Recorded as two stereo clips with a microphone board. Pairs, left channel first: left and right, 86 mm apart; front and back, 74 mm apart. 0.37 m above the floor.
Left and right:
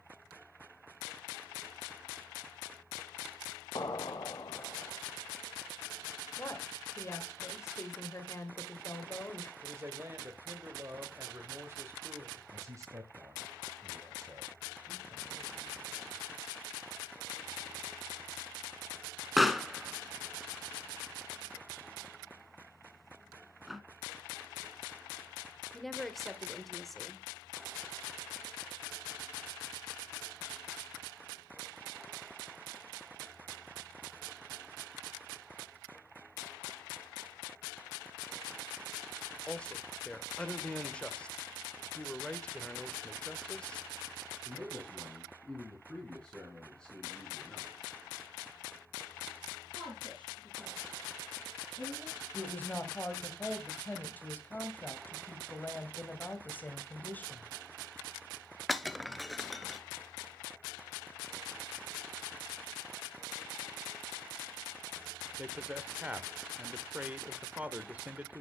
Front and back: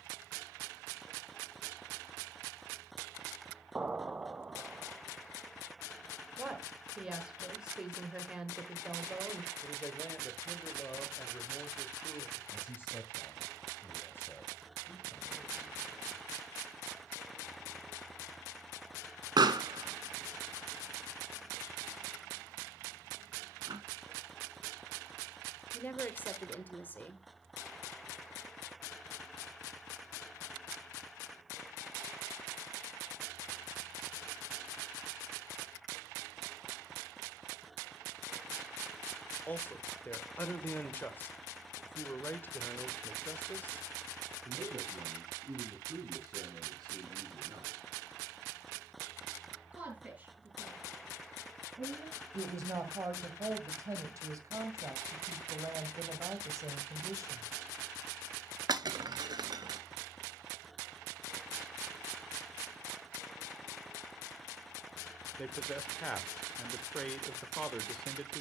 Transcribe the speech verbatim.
What? He asked her, squeezing her hand with his elbow. It is a land of tender love and remorseless cruelty. As he stepped on it, Leah said, he never accepted intimacy. Also, they are utterly unjust. We were right in our notion of justice. The native one, even the previous ceremony, seemed easy enough. It was not hard to hold the tenant to his contract to keep the land in about the same condition. They possessed half, and the trade of the father descended to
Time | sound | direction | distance
3.8 | an explosion | 110° left | 0.6 m
6.4 | a woman speaking | 110° left | 1.8 m
9.6 | a man speaking | 50° right | 1.2 m
12.5 | a man speaking | 50° right | 1.5 m
19.4 | a pop | straight behind | 0.9 m
25.7 | a woman speaking | 5° left | 1.4 m
39.5 | a man speaking | 25° left | 1.0 m
44.5 | a man speaking | 170° left | 4 m
49.7 | a woman speaking | 110° left | 7 m
52.3 | a woman speaking | 155° left | 1.9 m
58.7 | breaking glass | straight behind | 0.7 m
65.4 | a man speaking | 70° right | 0.8 m